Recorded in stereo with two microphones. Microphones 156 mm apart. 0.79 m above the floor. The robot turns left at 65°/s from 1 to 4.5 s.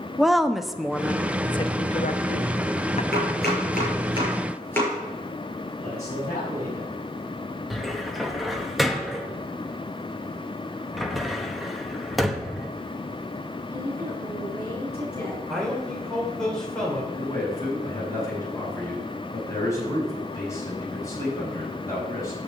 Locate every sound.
0.2 s a woman speaking: centre (ahead or behind), 0.6 m; by 3.0 s 40° left (ahead or behind), 0.6 m
3.1 s chopping: 75° left (ahead or behind), 6 m; by 4.9 s 15° left (ahead or behind), 6 m
5.8 s a man speaking: 50° left (ahead or behind), 5.5 m
7.7 s a cupboard door: centre (ahead or behind), 1.0 m
13.7 s a woman speaking: 15° left (ahead or behind), 6.5 m
15.5 s a man speaking: 5° left (ahead or behind), 3 m
17.1 s a man speaking: 20° left (ahead or behind), 5.5 m